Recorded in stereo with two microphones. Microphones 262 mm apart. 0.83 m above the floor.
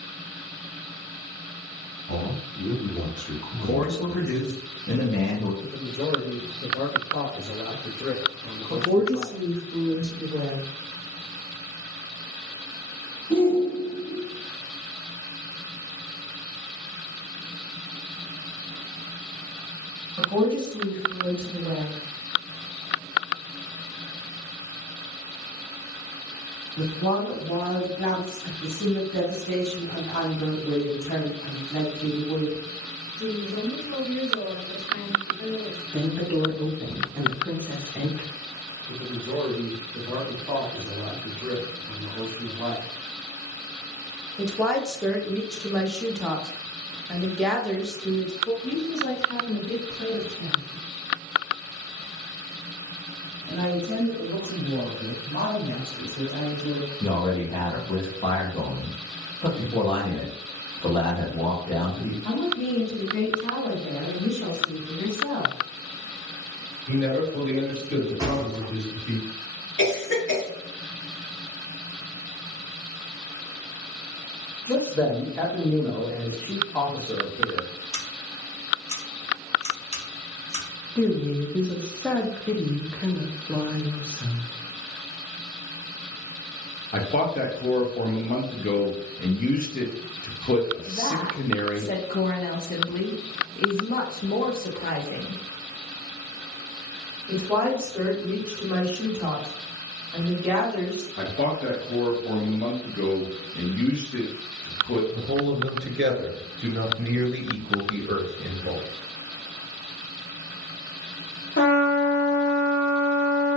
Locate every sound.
2.1 s a man speaking: 40° left (ahead or behind), 1.8 m; by 4.5 s 15° right (ahead or behind), 1.3 m
3.5 s a man speaking: 40° left (ahead or behind), 0.6 m
5.6 s a man speaking: 50° left (ahead or behind), 0.7 m
8.7 s a woman speaking: 35° right (ahead or behind), 0.9 m
13.3 s a shout: 20° left (ahead or behind), 0.8 m
20.2 s a woman speaking: 20° right (ahead or behind), 1.1 m
26.8 s a woman speaking: 35° left (ahead or behind), 1.6 m
33.2 s a woman speaking: 50° left (ahead or behind), 1.3 m
35.9 s a woman speaking: 5° right (ahead or behind), 0.7 m
38.9 s a man speaking: 10° right (ahead or behind), 1.0 m
44.4 s a woman speaking: centre (ahead or behind), 0.6 m
48.6 s a woman speaking: 55° left (ahead or behind), 1.3 m
53.5 s a woman speaking: 35° left (ahead or behind), 1.6 m
57.0 s a man speaking: 20° left (ahead or behind), 0.9 m
62.2 s a woman speaking: 50° left (ahead or behind), 1.4 m
66.9 s a man speaking: 45° left (ahead or behind), 1.9 m
68.2 s a thud: 15° right (ahead or behind), 0.8 m
69.8 s a cough: 50° left (ahead or behind), 1.2 m
74.7 s a man speaking: 5° left (ahead or behind), 0.8 m
77.9 s scissors: 25° left (ahead or behind), 0.8 m
81.0 s a woman speaking: 5° left (ahead or behind), 0.5 m
86.9 s a man speaking: 30° left (ahead or behind), 0.5 m
90.9 s a woman speaking: 35° left (ahead or behind), 0.6 m
97.3 s a woman speaking: 5° right (ahead or behind), 1.5 m
101.2 s a man speaking: 50° left (ahead or behind), 0.8 m
105.1 s a man speaking: 45° right (ahead or behind), 0.6 m
111.6 s a trumpet: 45° left (ahead or behind), 1.2 m